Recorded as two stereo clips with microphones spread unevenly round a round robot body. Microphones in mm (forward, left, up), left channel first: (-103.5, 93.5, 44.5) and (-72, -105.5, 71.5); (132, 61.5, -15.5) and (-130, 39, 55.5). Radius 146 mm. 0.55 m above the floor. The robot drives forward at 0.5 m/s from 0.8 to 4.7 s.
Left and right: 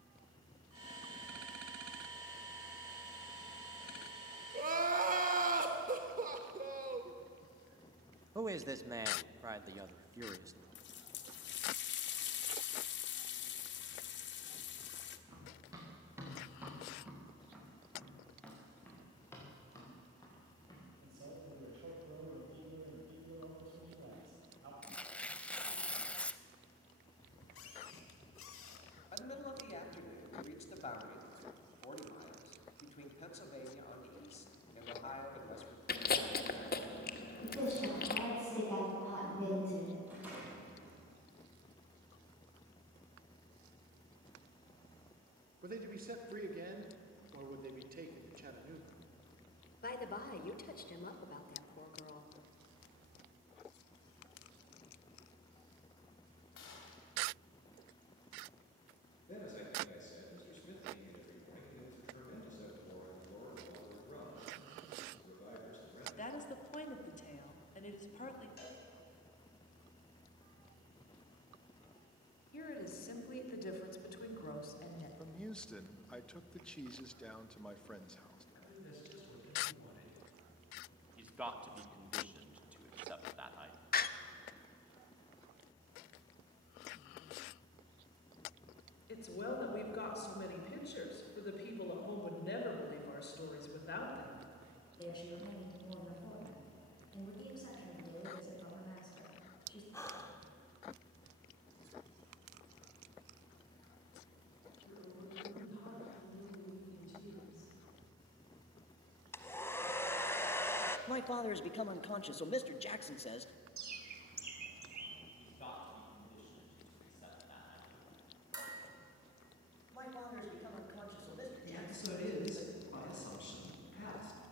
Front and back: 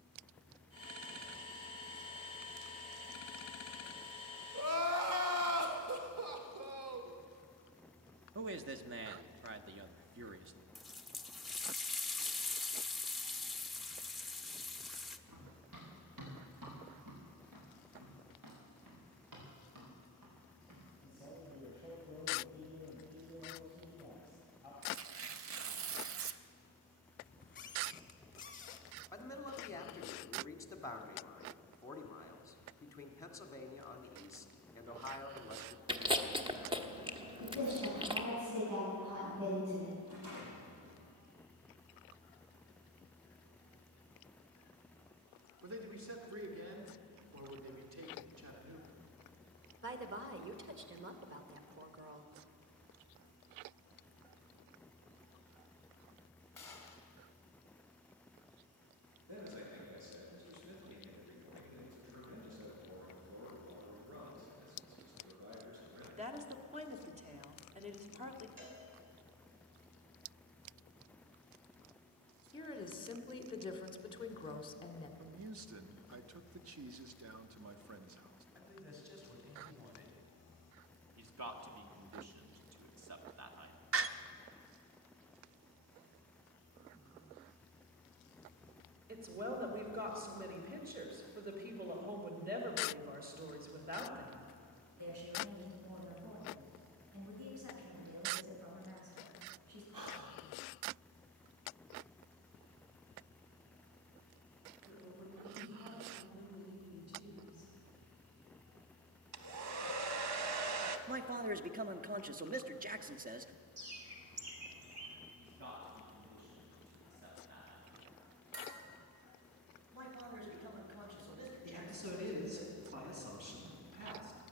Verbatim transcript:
Who is this man? Cried the other, furiously. By the middle of the afternoon, we reached the boundary line, forty miles, between Pennsylvania on the east and Ohio on the west. Were they to be set free again, or would they be taken to Chattanooga? By the by, you touched him up about that poor girl. Then, as I think I said, Mister Smith came in every morning and was tremendous outdoor on the floor while we were run. That is the point of the tale, and it is partly... Here it is simply the difference between gross and net. From Houston, I took the cheeses down to my friend's house. I think that's just what he wanted. He's got to be conditioned to accept that item. It's well that we've got so many pictures, for the people at home would never believe our stories without them. There she is making more than a point. And with the exception of the visit from her master, she's... My father has become unconscious, so Mister Jackson says... He's got to be conditioned to accept that. My father has become unconscious, so Mister Jackson... The episode is, by assumption, past.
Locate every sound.
4.5 s crying: 130° right, 1.4 m
8.3 s a man speaking: 155° right, 0.7 m
10.8 s a running tap: 85° left, 0.8 m
15.3 s running footsteps: 150° right, 5.5 m; by 20.9 s 170° left, 6.5 m
21.0 s a man speaking: 100° right, 3 m
24.8 s tearing paper: 170° right, 0.5 m
27.2 s a squeak: 65° left, 1.6 m
29.1 s a man speaking: 65° left, 1.6 m
35.9 s chewing: 105° left, 1.1 m
37.4 s a woman speaking: straight behind, 7 m
40.0 s a rattle: 160° right, 7 m
45.6 s a man speaking: 125° right, 1.4 m
49.8 s a woman speaking: 135° left, 1.7 m
56.5 s a gunshot: 80° left, 2.5 m
59.3 s a man speaking: 150° left, 8 m
66.2 s a woman speaking: 110° left, 1.6 m
68.6 s a cowbell: 135° left, 5 m
72.5 s a woman speaking: 65° left, 1.6 m
75.2 s a man speaking: 170° left, 0.8 m
78.5 s a man speaking: 100° left, 5 m
81.2 s a man speaking: 170° right, 1.5 m
83.9 s a door slam: 140° left, 0.7 m
89.1 s a woman speaking: 125° left, 2 m
95.0 s a woman speaking: 170° left, 6 m
99.9 s breathing: 170° left, 1.3 m
104.8 s a woman speaking: 105° left, 5 m
109.3 s a hair dryer: straight behind, 0.8 m
111.1 s a man speaking: 120° left, 0.9 m
113.8 s a bird: 120° right, 1.8 m
115.4 s a man speaking: 150° left, 3.5 m
118.5 s dishes clattering: 155° right, 4.5 m
119.9 s a man speaking: 175° left, 5 m
121.6 s a man speaking: 130° left, 5 m